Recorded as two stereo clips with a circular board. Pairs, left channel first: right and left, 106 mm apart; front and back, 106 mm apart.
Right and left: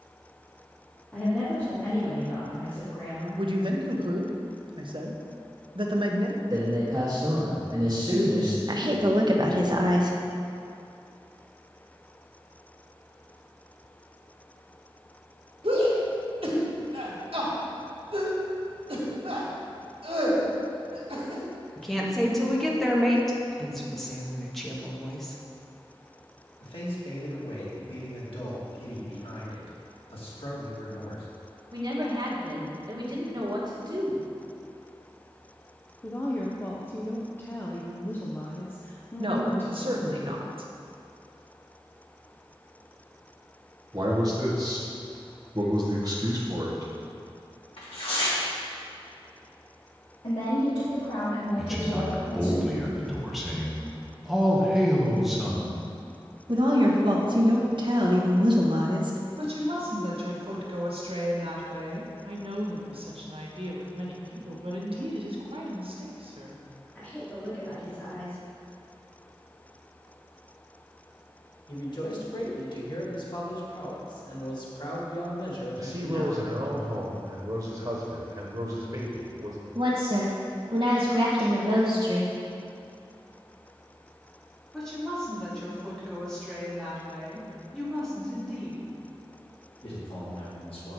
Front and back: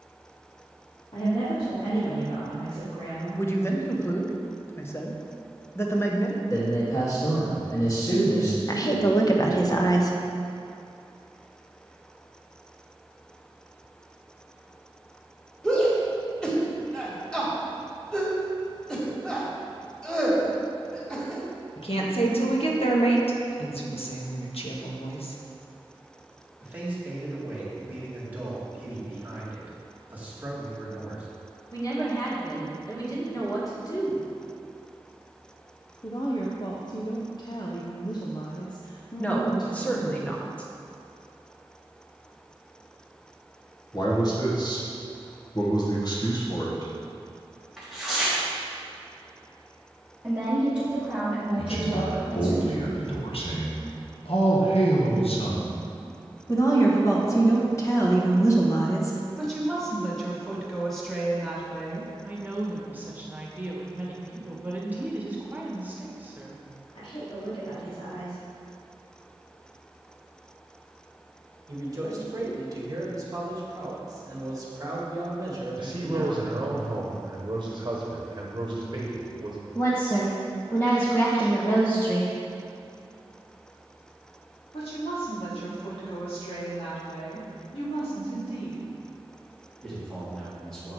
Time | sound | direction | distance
1.1 | a woman speaking | 10° right | 2.5 m
3.4 | a man speaking | 65° left | 0.9 m
6.5 | a man speaking | 35° left | 1.8 m
8.7 | a woman speaking | 50° left | 0.9 m
15.6 | a shout | 80° left | 2.0 m
21.8 | a woman speaking | straight ahead | 1.2 m
26.6 | a man speaking | 105° right | 2 m
31.7 | a woman speaking | 50° left | 1.8 m
36.0 | a woman speaking | 30° right | 0.7 m
39.2 | a woman speaking | 75° left | 1.2 m
43.9 | a man speaking | 45° left | 1.3 m
47.8 | tearing paper | 90° right | 2.5 m
50.2 | a woman speaking | 100° right | 2.5 m
51.6 | a man speaking | 5° left | 1.3 m
56.5 | a woman speaking | 55° left | 1.4 m
59.4 | a woman speaking | 90° left | 2.0 m
62.2 | a woman speaking | 110° left | 1.2 m
67.0 | a woman speaking | 15° right | 3 m
71.7 | a man speaking | 130° right | 1.8 m
75.8 | a man speaking | 130° left | 1.1 m
79.8 | a woman speaking | 60° left | 1.1 m
84.7 | a woman speaking | 5° right | 2.5 m
89.8 | a man speaking | 85° right | 3 m